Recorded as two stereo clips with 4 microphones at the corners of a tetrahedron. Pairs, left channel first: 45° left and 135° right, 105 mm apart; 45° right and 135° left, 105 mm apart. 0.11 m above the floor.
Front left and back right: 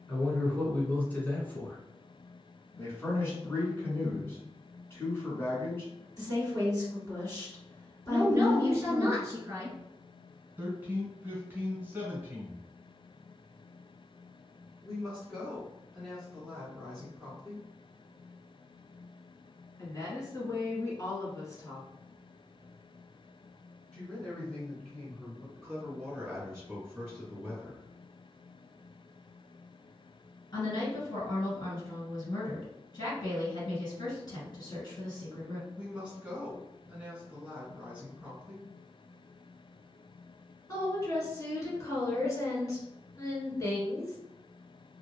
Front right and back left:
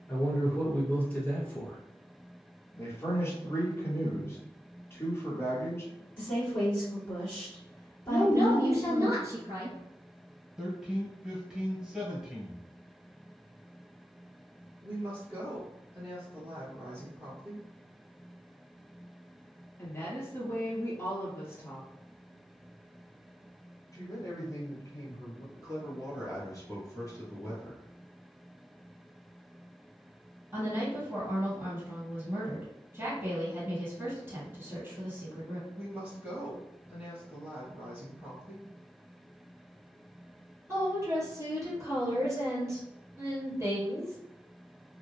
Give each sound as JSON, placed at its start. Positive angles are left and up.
{"t": 0.1, "sound": "a man speaking", "azimuth_deg": 5, "distance_m": 1.1}
{"t": 2.8, "sound": "a man speaking", "azimuth_deg": 0, "distance_m": 1.2}
{"t": 6.2, "sound": "a woman speaking", "azimuth_deg": 20, "distance_m": 1.9}
{"t": 8.1, "sound": "a woman speaking", "azimuth_deg": 170, "distance_m": 2.0}
{"t": 10.6, "sound": "a man speaking", "azimuth_deg": -155, "distance_m": 1.1}
{"t": 14.8, "sound": "a woman speaking", "azimuth_deg": 135, "distance_m": 1.2}
{"t": 19.8, "sound": "a woman speaking", "azimuth_deg": 5, "distance_m": 1.4}
{"t": 23.9, "sound": "a man speaking", "azimuth_deg": -30, "distance_m": 1.3}
{"t": 25.6, "sound": "a man speaking", "azimuth_deg": -35, "distance_m": 1.9}
{"t": 30.5, "sound": "a woman speaking", "azimuth_deg": 75, "distance_m": 1.6}
{"t": 35.7, "sound": "a woman speaking", "azimuth_deg": 170, "distance_m": 1.5}
{"t": 40.7, "sound": "a woman speaking", "azimuth_deg": 90, "distance_m": 1.5}